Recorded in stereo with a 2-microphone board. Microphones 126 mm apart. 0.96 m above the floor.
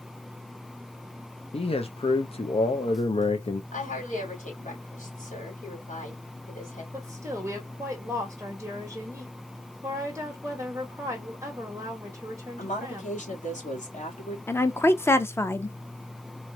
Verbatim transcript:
He has proved to all other American... I hardly ever take breakfast, sir, he replied, with his head. But still, we have quite lost our dear Eugenie, for I doubt whether her pride will ever allow her to return to France. A modification of this was afterward... And I'm quite satisfied.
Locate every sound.
1.5 s a man speaking: 50° left (ahead or behind), 0.6 m
3.7 s a woman speaking: 75° left (ahead or behind), 3 m
6.9 s a woman speaking: 20° right (ahead or behind), 1.3 m
12.6 s a woman speaking: 70° left (ahead or behind), 2 m
14.5 s a woman speaking: 20° left (ahead or behind), 0.6 m